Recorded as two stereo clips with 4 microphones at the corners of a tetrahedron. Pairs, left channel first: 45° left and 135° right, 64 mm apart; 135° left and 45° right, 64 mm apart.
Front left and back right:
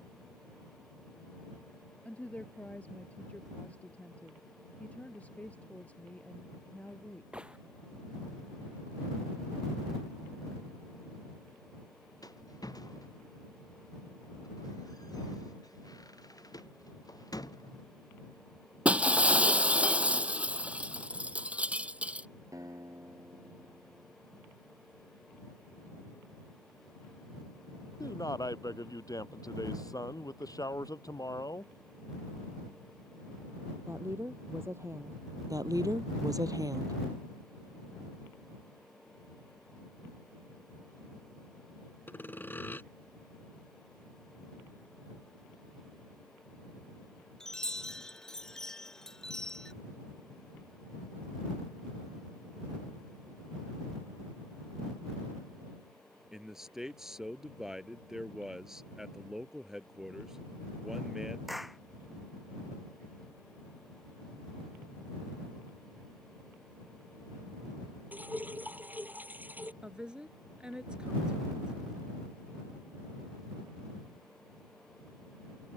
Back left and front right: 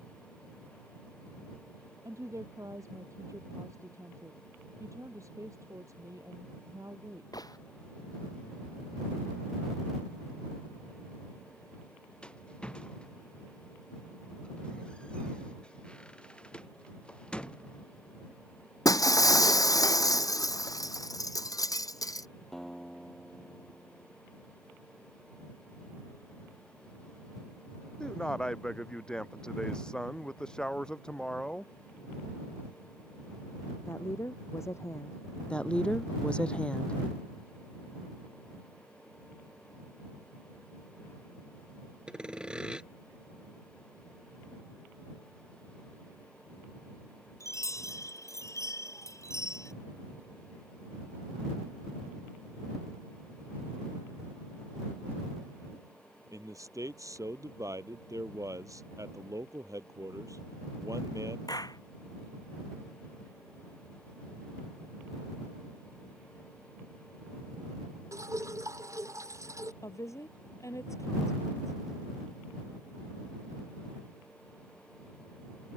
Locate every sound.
2.0 s a woman speaking: 20° right
7.3 s a gunshot: 150° left
12.2 s a rattle: 60° left
18.9 s breaking glass: 155° left
22.5 s a guitar: 140° right
28.0 s a man speaking: 60° left
33.9 s a woman speaking: 175° left
35.5 s a woman speaking: 150° right
42.1 s sawing: 20° left
47.4 s a chime: 125° left
56.3 s a man speaking: 55° right
61.5 s a clap: 135° left
68.1 s dripping: 75° right
69.8 s a woman speaking: 150° left